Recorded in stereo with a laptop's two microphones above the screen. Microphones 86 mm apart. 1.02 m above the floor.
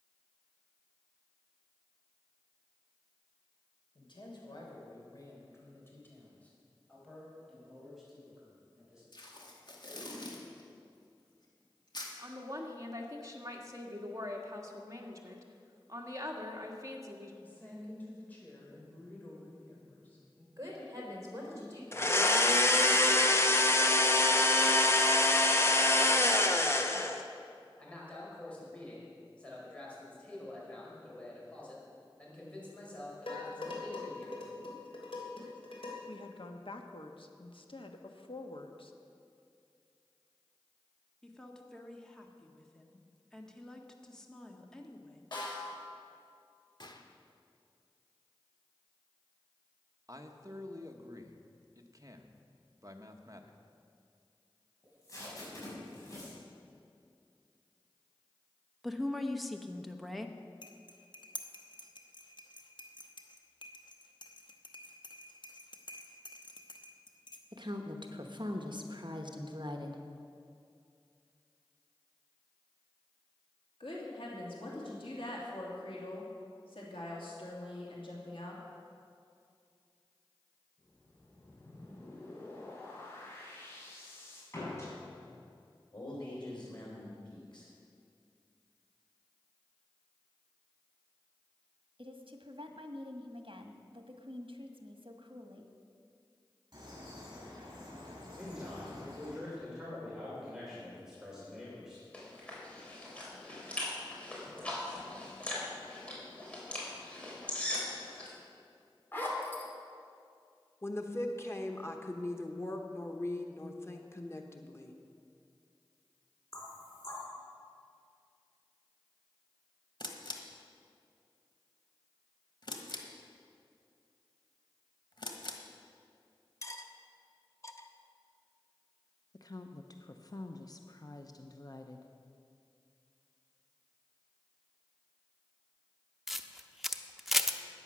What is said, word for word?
Intense rivalry ran between the two towns, Upper and Lower Steilacoom, at this time. On the one hand, I think she might save you the worry of household management. On the other, I fancy we should sank into the chair and brooded over the embers. Good heavens, what did you do? I mapped out a course of reading, set up the draftsman's table I found put away in a closet, and convinced myself that I was an easy here. We had gone backwards instead of forwards. He felt very happy within, and he liked to smile anyway. I thoroughly agree. It can, by mathematics. But whom are you seeking, Debray? The Count looked profoundly surprised and delighted. Good heavens, what did you do that for, Cradle? Said Giles sternly and jumping out. Old age's rambling peaks. It is to prevent my meeting him again that the Queen treats me so cruelly. Meantime, we drift entirely out of connection with its present neighbors. When the fit came, I could neither work nor read nor think connectedly. The Count looked profoundly surprised and delighted.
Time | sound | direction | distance
4.0 | a man speaking | 65° left (ahead or behind) | 3.5 m
9.1 | tape being pulled | 55° left (ahead or behind) | 2 m
12.2 | a woman speaking | 35° right (ahead or behind) | 1.8 m
17.4 | a woman speaking | 20° left (ahead or behind) | 5 m
20.6 | a woman speaking | 35° right (ahead or behind) | 3.5 m
21.9 | a blender | 30° left (ahead or behind) | 0.9 m
27.8 | a man speaking | 15° left (ahead or behind) | 5 m
33.3 | dishes clattering | 75° left (ahead or behind) | 3 m
36.1 | a woman speaking | 70° left (ahead or behind) | 1.2 m
41.2 | a woman speaking | 10° left (ahead or behind) | 1.6 m
45.3 | a snare drum | 55° left (ahead or behind) | 5.5 m
46.8 | a gunshot | 55° left (ahead or behind) | 1.0 m
50.1 | a man speaking | 35° right (ahead or behind) | 1.2 m
54.8 | tape being pulled | 40° left (ahead or behind) | 6 m
58.8 | a woman speaking | centre (ahead or behind) | 1.1 m
60.6 | cutlery clinking | 55° left (ahead or behind) | 0.8 m
67.5 | a woman speaking | 55° right (ahead or behind) | 1.1 m
73.8 | a woman speaking | 70° left (ahead or behind) | 2.5 m
80.8 | a whoosh | 30° left (ahead or behind) | 5 m
84.5 | a door slam | 30° left (ahead or behind) | 5.5 m
85.9 | a man speaking | 55° left (ahead or behind) | 3.5 m
92.0 | a woman speaking | 70° right (ahead or behind) | 1.3 m
96.7 | a bird | 40° right (ahead or behind) | 5.5 m
98.4 | a man speaking | 5° right (ahead or behind) | 3.5 m
102.1 | chewing | 15° left (ahead or behind) | 4 m
109.1 | a zipper | 25° left (ahead or behind) | 2.5 m
110.8 | a woman speaking | 30° left (ahead or behind) | 1.0 m
116.5 | knocking | 35° left (ahead or behind) | 3 m
120.0 | a camera shutter | 55° left (ahead or behind) | 1.3 m
126.6 | cutlery clinking | 35° left (ahead or behind) | 0.6 m
129.3 | a woman speaking | 45° left (ahead or behind) | 0.7 m
136.3 | a camera shutter | 5° right (ahead or behind) | 0.5 m